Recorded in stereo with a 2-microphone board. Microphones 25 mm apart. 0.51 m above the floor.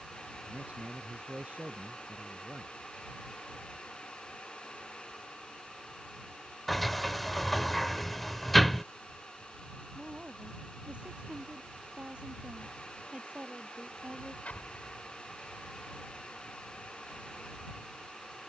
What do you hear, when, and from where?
0.5 s a man speaking: 75° right (ahead or behind)
6.7 s a sliding door: 5° left (ahead or behind)
9.9 s a woman speaking: 45° right (ahead or behind)
14.4 s an explosion: 60° left (ahead or behind)